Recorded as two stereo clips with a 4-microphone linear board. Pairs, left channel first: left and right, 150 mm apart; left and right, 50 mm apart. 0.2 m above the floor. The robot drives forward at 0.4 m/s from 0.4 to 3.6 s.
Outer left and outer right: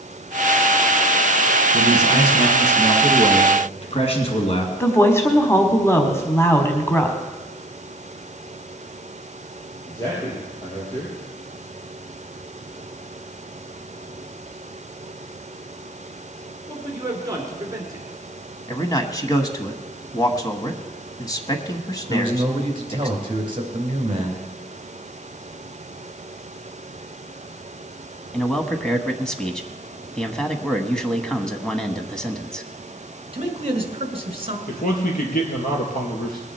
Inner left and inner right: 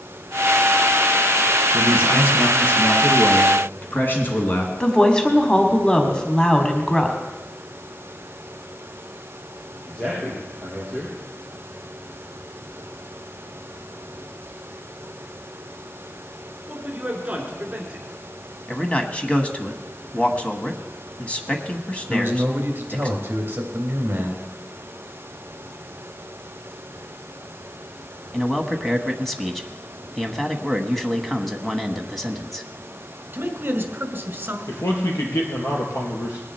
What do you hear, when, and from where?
1.7 s a man speaking: 45° left (ahead or behind), 2.0 m
4.8 s a woman speaking: 15° left (ahead or behind), 1.5 m
9.9 s a man speaking: 25° left (ahead or behind), 4.5 m
16.7 s a man speaking: 25° right (ahead or behind), 2.5 m
18.7 s a man speaking: 25° left (ahead or behind), 1.2 m
22.1 s a man speaking: 35° right (ahead or behind), 3 m
28.3 s a man speaking: 5° left (ahead or behind), 1.1 m
33.3 s a man speaking: 40° right (ahead or behind), 2 m
34.7 s a man speaking: 65° left (ahead or behind), 3.5 m